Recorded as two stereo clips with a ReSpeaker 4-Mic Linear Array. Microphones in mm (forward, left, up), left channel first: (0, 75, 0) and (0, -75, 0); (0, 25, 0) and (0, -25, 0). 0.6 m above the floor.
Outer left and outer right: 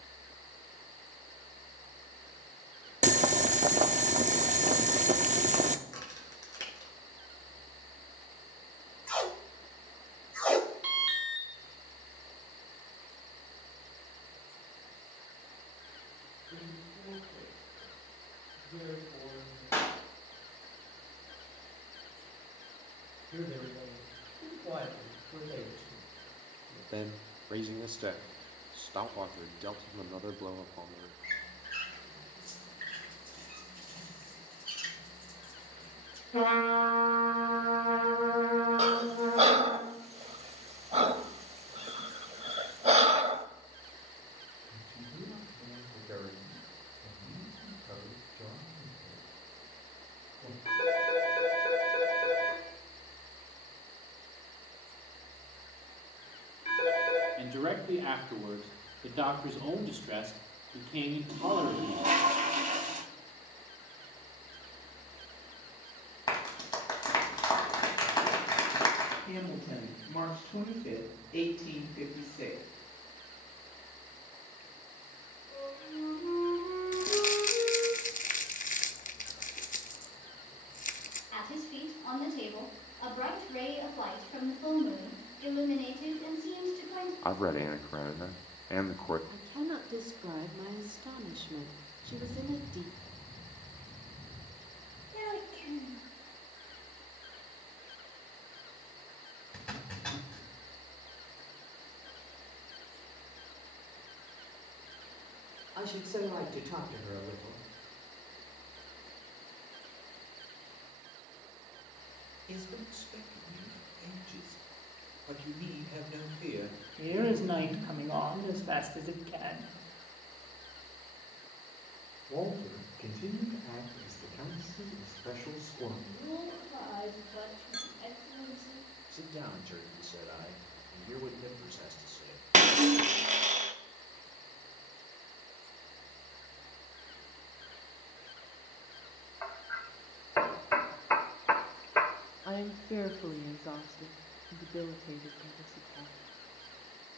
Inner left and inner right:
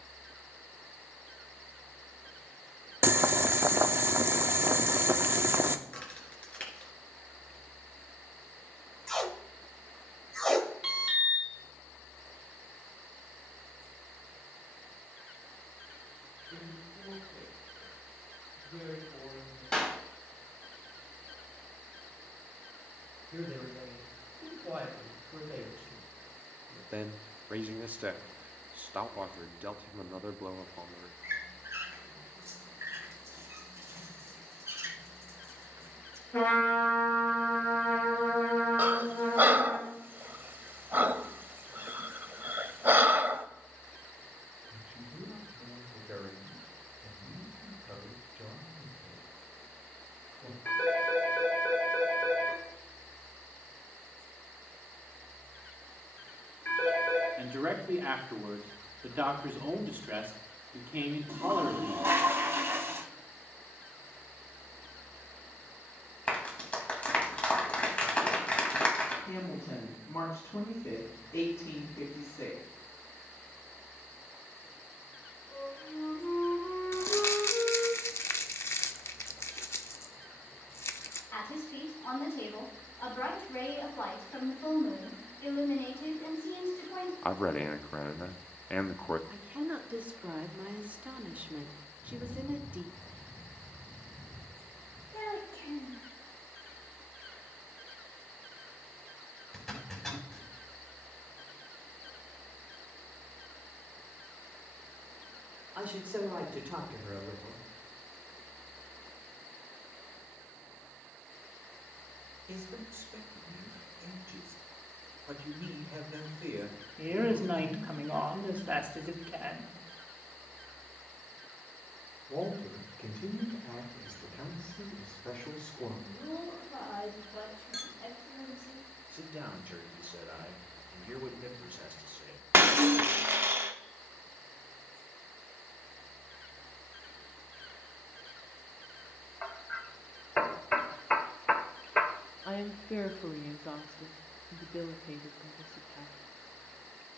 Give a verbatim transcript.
Then, raising a step, stout Arthur dealt him another blow upon the ribs. If you do not know the dirge, then you encourage John Winthrop. And directly afterwards, the doctor's own distress became intolerably great. Hamilton, March twenty-fifth, eighteen fifty-six. At his feet, on the table, a bright ray of light from the full moon illuminated and seemed to point... I've read Anna Karenina and the court... I cannot describe my astonishment. She was in a deep... Second. I should so like to talk to her a little. Is that speculative? Edges. But you need have no fear. Here is night coming on as fast as it can. Walter continued to act as the Countess's especial squire. You'll hide what, Excellency? Sit down, Turkey, said I, and hear what Nippers has to say. I am fearfully exhausted and debilitated by this attack.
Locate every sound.
3.0 s boiling: 55° right (ahead or behind), 0.5 m
5.9 s a crack: 25° left (ahead or behind), 2.5 m
9.1 s tape being pulled: 10° left (ahead or behind), 1.1 m
10.8 s an alarm: 5° right (ahead or behind), 6 m
16.5 s a woman speaking: 30° left (ahead or behind), 6 m
19.7 s a clap: 15° left (ahead or behind), 3 m
23.3 s a man speaking: 15° right (ahead or behind), 3 m
26.9 s a man speaking: 35° right (ahead or behind), 0.7 m
31.2 s a squeak: 85° right, 2.5 m
36.3 s a trumpet: 50° left (ahead or behind), 5.5 m
38.8 s breathing: 45° right (ahead or behind), 0.6 m
44.7 s a man speaking: 20° right (ahead or behind), 4.5 m
50.6 s a phone ringing: 50° left (ahead or behind), 5.5 m
57.4 s a man speaking: 45° right (ahead or behind), 1.6 m
61.3 s a toilet flushing: 60° right (ahead or behind), 1.0 m
66.3 s a clap: 30° left (ahead or behind), 2.5 m
69.3 s a woman speaking: 80° left, 5 m
75.5 s a flute: 70° left (ahead or behind), 5.5 m
76.9 s crumpling: 60° left (ahead or behind), 0.6 m
81.3 s a woman speaking: 65° left (ahead or behind), 4 m
87.2 s a man speaking: 25° left (ahead or behind), 0.6 m
89.3 s a woman speaking: 35° right (ahead or behind), 1.0 m
92.0 s a rattle: 40° left (ahead or behind), 4 m
95.1 s a child speaking: 70° left (ahead or behind), 4 m
99.5 s a zipper: 10° left (ahead or behind), 4.5 m
105.8 s a man speaking: 35° right (ahead or behind), 4 m
112.5 s a man speaking: 70° right (ahead or behind), 2 m
117.0 s a woman speaking: 35° right (ahead or behind), 1.3 m
122.3 s a man speaking: 25° left (ahead or behind), 5 m
126.1 s a woman speaking: 55° left (ahead or behind), 6 m
127.7 s a clink: 5° right (ahead or behind), 0.8 m
129.1 s a man speaking: 35° right (ahead or behind), 1.5 m
132.5 s breaking glass: 55° right (ahead or behind), 0.7 m
139.4 s hammering: 20° left (ahead or behind), 1.1 m
142.4 s a woman speaking: 20° left (ahead or behind), 0.7 m